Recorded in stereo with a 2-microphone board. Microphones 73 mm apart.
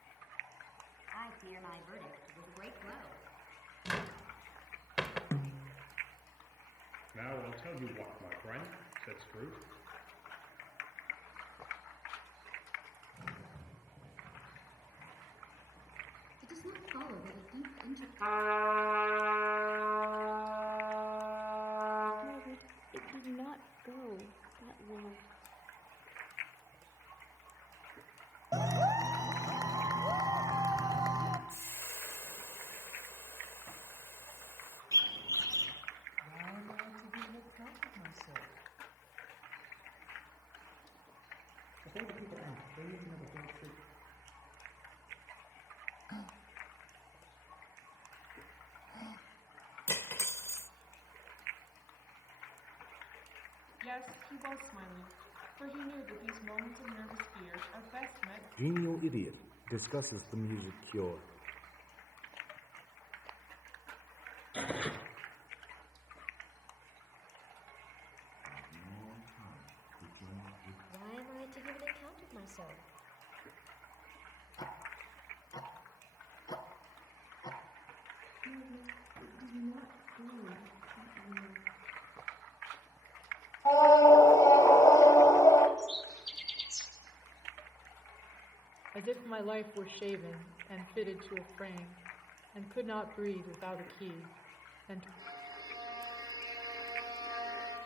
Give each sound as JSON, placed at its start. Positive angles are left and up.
{"t": 1.1, "sound": "a woman speaking", "side_deg": 25, "distance_m": 3.0}
{"t": 3.9, "sound": "a cupboard door", "side_deg": -5, "distance_m": 1.3}
{"t": 5.3, "sound": "a snare drum", "side_deg": 40, "distance_m": 1.1}
{"t": 7.1, "sound": "a man speaking", "side_deg": -10, "distance_m": 5.5}
{"t": 13.1, "sound": "a crack", "side_deg": -5, "distance_m": 7.0}
{"t": 16.4, "sound": "a woman speaking", "side_deg": -70, "distance_m": 4.5}
{"t": 18.2, "sound": "a trumpet", "side_deg": -20, "distance_m": 4.0}
{"t": 22.2, "sound": "a woman speaking", "side_deg": 20, "distance_m": 0.9}
{"t": 28.5, "sound": "a clap", "side_deg": -60, "distance_m": 1.5}
{"t": 31.5, "sound": "frying", "side_deg": 35, "distance_m": 1.1}
{"t": 34.9, "sound": "a bird", "side_deg": 50, "distance_m": 3.0}
{"t": 36.2, "sound": "a woman speaking", "side_deg": -45, "distance_m": 3.0}
{"t": 41.9, "sound": "a man speaking", "side_deg": -45, "distance_m": 6.0}
{"t": 46.1, "sound": "a gasp", "side_deg": 65, "distance_m": 1.1}
{"t": 49.9, "sound": "cutlery clinking", "side_deg": 35, "distance_m": 0.6}
{"t": 53.8, "sound": "a woman speaking", "side_deg": -15, "distance_m": 3.5}
{"t": 58.6, "sound": "a man speaking", "side_deg": 35, "distance_m": 0.8}
{"t": 64.5, "sound": "tearing paper", "side_deg": 15, "distance_m": 1.6}
{"t": 68.5, "sound": "a man speaking", "side_deg": 40, "distance_m": 5.0}
{"t": 70.9, "sound": "a woman speaking", "side_deg": 0, "distance_m": 1.6}
{"t": 74.6, "sound": "ticking", "side_deg": 70, "distance_m": 1.3}
{"t": 78.5, "sound": "a woman speaking", "side_deg": -50, "distance_m": 4.5}
{"t": 83.7, "sound": "a scream", "side_deg": 55, "distance_m": 2.5}
{"t": 85.8, "sound": "a bird", "side_deg": 10, "distance_m": 7.5}
{"t": 88.9, "sound": "a woman speaking", "side_deg": 15, "distance_m": 1.3}
{"t": 95.2, "sound": "a violin", "side_deg": -60, "distance_m": 9.0}